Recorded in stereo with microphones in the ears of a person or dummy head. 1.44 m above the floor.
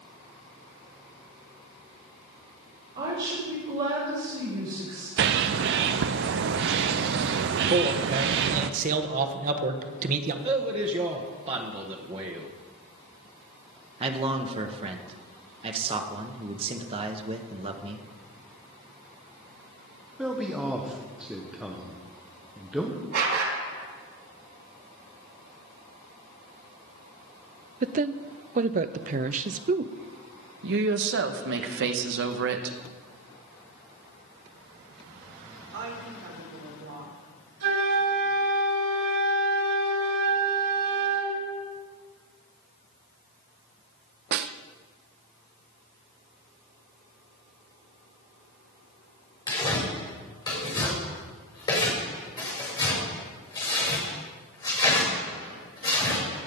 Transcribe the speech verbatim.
I should be glad to see you succeed. Pull up the bank and sailed off and upward to meet the... Oh, what is your bundle of whale? I've longed for a friend. I've sought one who would sympathize with and love me. Well, be off, said Tom. And don't... But then, what about the parish's boot? You yourself make faces over it. I think I'm going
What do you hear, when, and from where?
3.0 s a woman speaking: 45° right (ahead or behind), 5.5 m
5.2 s a bird: 60° right (ahead or behind), 0.5 m
7.7 s a man speaking: 45° right (ahead or behind), 1.2 m
10.4 s a man speaking: 30° right (ahead or behind), 1.1 m
14.0 s a man speaking: 30° right (ahead or behind), 1.2 m
20.2 s a man speaking: 5° right (ahead or behind), 1.2 m
23.1 s a dog barking: 80° right, 5 m
27.8 s a woman speaking: 40° right (ahead or behind), 0.5 m
30.6 s a woman speaking: 60° right (ahead or behind), 1.0 m
35.7 s a woman speaking: 75° right (ahead or behind), 4 m
37.6 s a flute: 65° right (ahead or behind), 3 m
44.3 s a snare drum: 60° right (ahead or behind), 0.7 m
49.5 s tearing paper: 20° left (ahead or behind), 5.5 m